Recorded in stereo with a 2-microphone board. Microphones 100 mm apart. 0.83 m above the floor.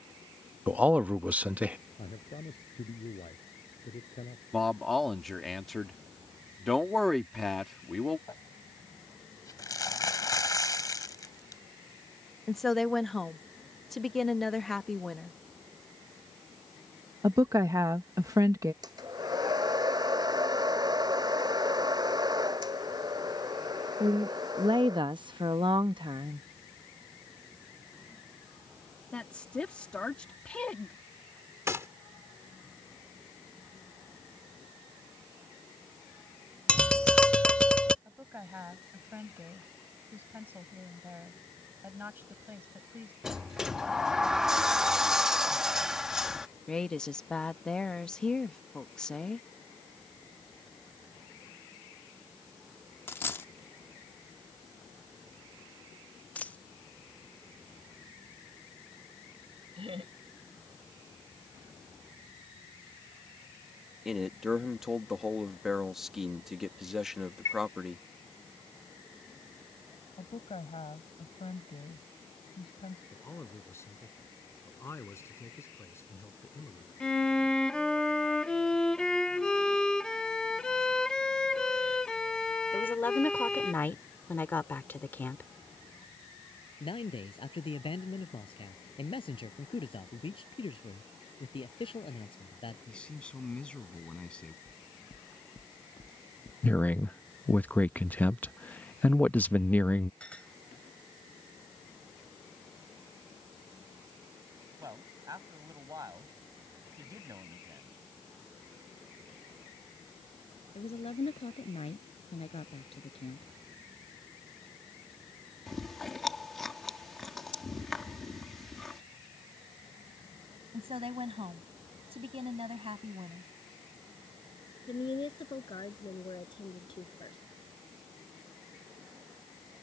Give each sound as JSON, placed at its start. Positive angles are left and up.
{"t": 0.7, "sound": "a man speaking", "side_deg": -15}
{"t": 2.0, "sound": "a man speaking", "side_deg": 80}
{"t": 4.5, "sound": "a man speaking", "side_deg": 0}
{"t": 8.3, "sound": "crumpling", "side_deg": 35}
{"t": 12.5, "sound": "a woman speaking", "side_deg": 0}
{"t": 17.2, "sound": "a woman speaking", "side_deg": -35}
{"t": 18.8, "sound": "a hair dryer", "side_deg": -45}
{"t": 24.0, "sound": "a woman speaking", "side_deg": -50}
{"t": 29.1, "sound": "a woman speaking", "side_deg": 10}
{"t": 31.7, "sound": "a gunshot", "side_deg": -30}
{"t": 36.7, "sound": "tapping", "side_deg": 10}
{"t": 38.0, "sound": "a woman speaking", "side_deg": -20}
{"t": 43.2, "sound": "a sliding door", "side_deg": -5}
{"t": 46.7, "sound": "a woman speaking", "side_deg": 5}
{"t": 53.1, "sound": "a dropped coin", "side_deg": 25}
{"t": 56.4, "sound": "a dropped coin", "side_deg": 15}
{"t": 59.8, "sound": "laughter", "side_deg": -65}
{"t": 64.0, "sound": "a man speaking", "side_deg": -5}
{"t": 67.5, "sound": "a chime", "side_deg": 35}
{"t": 70.2, "sound": "a woman speaking", "side_deg": 80}
{"t": 73.1, "sound": "a man speaking", "side_deg": 25}
{"t": 77.0, "sound": "a violin", "side_deg": 5}
{"t": 82.7, "sound": "a woman speaking", "side_deg": 20}
{"t": 86.8, "sound": "a man speaking", "side_deg": 60}
{"t": 92.9, "sound": "a man speaking", "side_deg": 10}
{"t": 94.7, "sound": "footsteps", "side_deg": 40}
{"t": 96.6, "sound": "a man speaking", "side_deg": 15}
{"t": 100.2, "sound": "a clink", "side_deg": 10}
{"t": 104.8, "sound": "a man speaking", "side_deg": -35}
{"t": 110.8, "sound": "a woman speaking", "side_deg": 85}
{"t": 115.7, "sound": "chewing", "side_deg": 5}
{"t": 120.7, "sound": "a woman speaking", "side_deg": -70}
{"t": 124.9, "sound": "a woman speaking", "side_deg": 50}